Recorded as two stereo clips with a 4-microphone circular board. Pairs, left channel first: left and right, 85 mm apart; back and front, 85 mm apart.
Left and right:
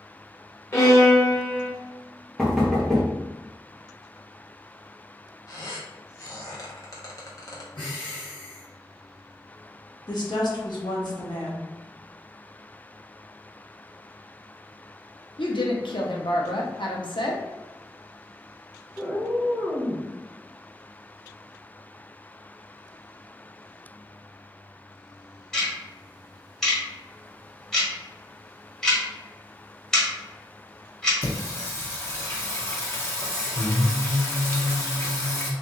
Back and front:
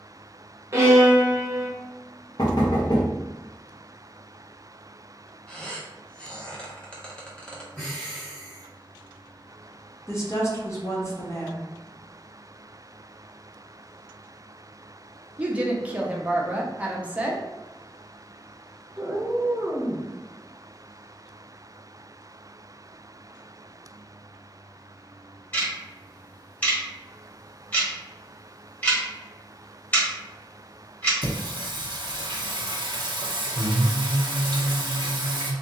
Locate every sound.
0.7 s a violin: 45° left, 1.0 m
2.4 s knocking: straight behind, 1.1 m
5.5 s a squeak: 110° left, 1.0 m
7.8 s breathing: 105° left, 1.7 m
10.1 s a woman speaking: 125° left, 1.5 m
15.4 s a woman speaking: 75° left, 0.9 m
19.0 s a cat meowing: 30° right, 0.9 m
25.5 s ticking: 165° left, 1.5 m
31.2 s singing: 30° left, 1.2 m